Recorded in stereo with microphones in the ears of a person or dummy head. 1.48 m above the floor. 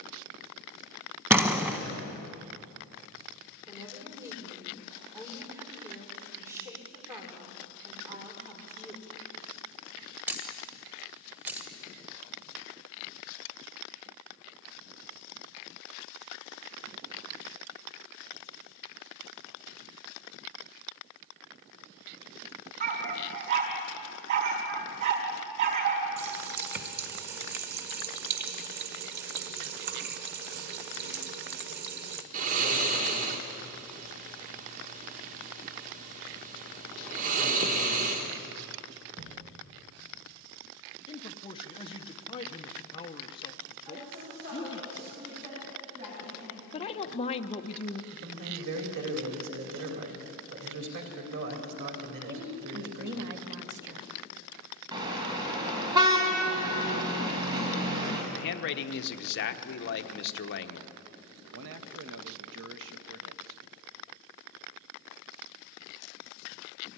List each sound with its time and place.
1.3 s a door slam: 15° right (ahead or behind), 1.0 m
3.7 s a woman speaking: 10° right (ahead or behind), 4.5 m
10.3 s a camera shutter: 5° right (ahead or behind), 2 m
22.8 s a dog barking: 60° right (ahead or behind), 4.5 m
26.2 s a running tap: 50° right (ahead or behind), 1.5 m
32.3 s snoring: 40° right (ahead or behind), 2 m
39.2 s a thud: 40° right (ahead or behind), 3.5 m
41.1 s a man speaking: 30° left (ahead or behind), 1.0 m
43.9 s a woman speaking: 35° right (ahead or behind), 8 m
46.7 s a woman speaking: 35° left (ahead or behind), 1.1 m
48.1 s a man speaking: 65° right (ahead or behind), 4 m
52.3 s a woman speaking: 55° right (ahead or behind), 1.9 m
54.9 s a car horn: 20° right (ahead or behind), 4.5 m
58.3 s a man speaking: 60° left (ahead or behind), 1.2 m
61.5 s a man speaking: 65° right (ahead or behind), 1.1 m